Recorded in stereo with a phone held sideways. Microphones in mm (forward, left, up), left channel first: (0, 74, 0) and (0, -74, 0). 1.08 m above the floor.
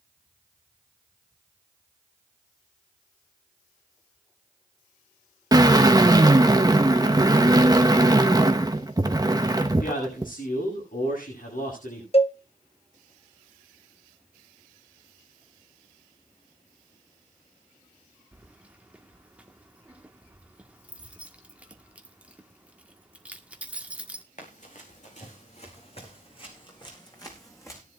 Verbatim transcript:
Either concealed or she had lost any.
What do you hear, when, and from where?
5.5 s a drill: 25° right (ahead or behind), 1.2 m
9.8 s a man speaking: 70° left (ahead or behind), 8.5 m
12.1 s a cowbell: 45° left (ahead or behind), 0.9 m
18.3 s keys jangling: 10° right (ahead or behind), 1.5 m
24.4 s running footsteps: 60° left (ahead or behind), 5 m; by 27.8 s 20° left (ahead or behind), 4.5 m